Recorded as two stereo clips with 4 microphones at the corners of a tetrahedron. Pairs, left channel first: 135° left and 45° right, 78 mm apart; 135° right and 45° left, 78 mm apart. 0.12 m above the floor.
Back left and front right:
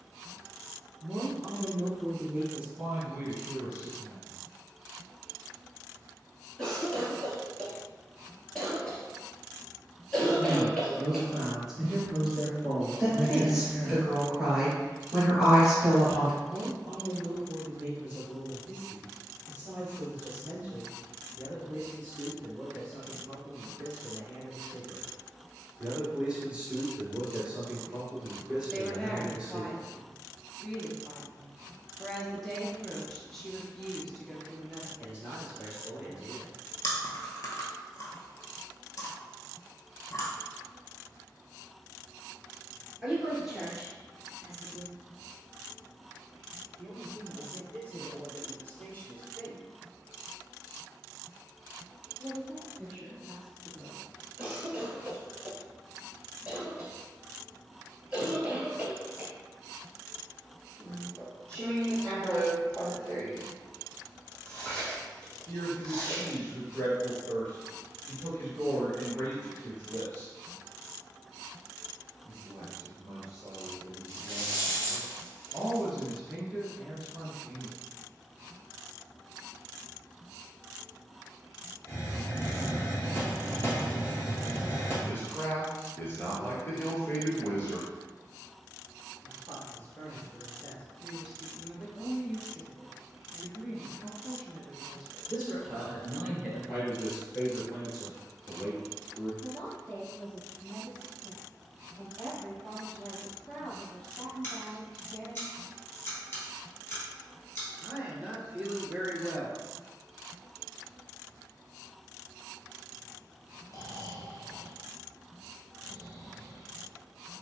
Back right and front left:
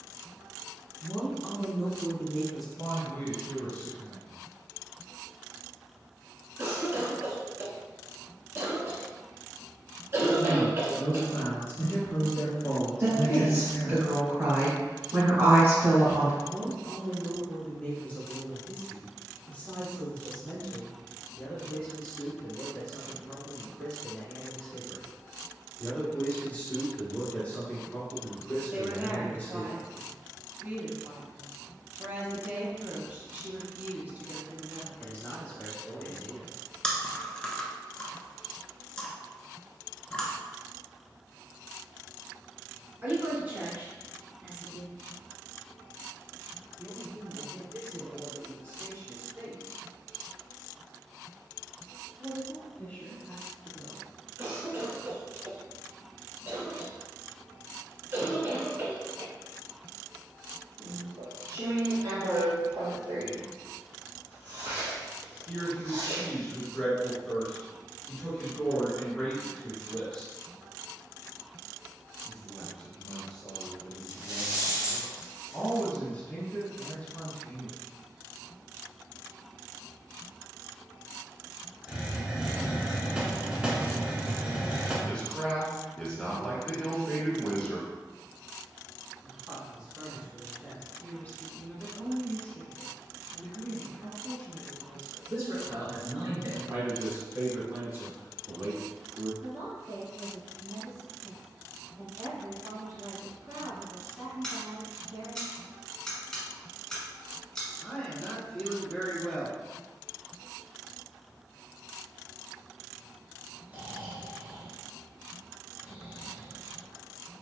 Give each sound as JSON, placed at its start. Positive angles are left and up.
{"t": 1.0, "sound": "a woman speaking", "azimuth_deg": -45, "distance_m": 1.1}
{"t": 2.8, "sound": "a woman speaking", "azimuth_deg": -100, "distance_m": 1.9}
{"t": 6.6, "sound": "a cough", "azimuth_deg": 65, "distance_m": 1.5}
{"t": 10.4, "sound": "a man speaking", "azimuth_deg": -115, "distance_m": 1.2}
{"t": 13.0, "sound": "a woman speaking", "azimuth_deg": 35, "distance_m": 1.9}
{"t": 16.4, "sound": "a woman speaking", "azimuth_deg": -85, "distance_m": 1.4}
{"t": 21.4, "sound": "a man speaking", "azimuth_deg": -80, "distance_m": 1.6}
{"t": 25.8, "sound": "a man speaking", "azimuth_deg": -100, "distance_m": 1.4}
{"t": 28.7, "sound": "a woman speaking", "azimuth_deg": 55, "distance_m": 1.1}
{"t": 35.0, "sound": "a man speaking", "azimuth_deg": -100, "distance_m": 1.3}
{"t": 36.8, "sound": "chewing", "azimuth_deg": 150, "distance_m": 0.8}
{"t": 43.0, "sound": "a woman speaking", "azimuth_deg": 35, "distance_m": 1.6}
{"t": 46.8, "sound": "a man speaking", "azimuth_deg": 75, "distance_m": 2.0}
{"t": 52.2, "sound": "a woman speaking", "azimuth_deg": -145, "distance_m": 1.5}
{"t": 54.4, "sound": "a cough", "azimuth_deg": 20, "distance_m": 1.6}
{"t": 60.8, "sound": "chewing", "azimuth_deg": 65, "distance_m": 1.9}
{"t": 65.5, "sound": "a man speaking", "azimuth_deg": 155, "distance_m": 1.7}
{"t": 72.2, "sound": "a man speaking", "azimuth_deg": -80, "distance_m": 1.3}
{"t": 74.1, "sound": "a rattle", "azimuth_deg": 60, "distance_m": 1.9}
{"t": 75.5, "sound": "a man speaking", "azimuth_deg": -125, "distance_m": 1.1}
{"t": 81.9, "sound": "a hiss", "azimuth_deg": 110, "distance_m": 1.2}
{"t": 85.0, "sound": "a man speaking", "azimuth_deg": 160, "distance_m": 1.2}
{"t": 89.2, "sound": "a man speaking", "azimuth_deg": 105, "distance_m": 1.7}
{"t": 91.0, "sound": "a woman speaking", "azimuth_deg": -125, "distance_m": 1.1}
{"t": 95.3, "sound": "a man speaking", "azimuth_deg": 45, "distance_m": 1.9}
{"t": 96.7, "sound": "a man speaking", "azimuth_deg": 55, "distance_m": 1.9}
{"t": 99.4, "sound": "a woman speaking", "azimuth_deg": 70, "distance_m": 1.7}
{"t": 104.4, "sound": "scissors", "azimuth_deg": 150, "distance_m": 1.8}
{"t": 107.8, "sound": "a man speaking", "azimuth_deg": -75, "distance_m": 1.1}
{"t": 113.7, "sound": "snoring", "azimuth_deg": 105, "distance_m": 1.0}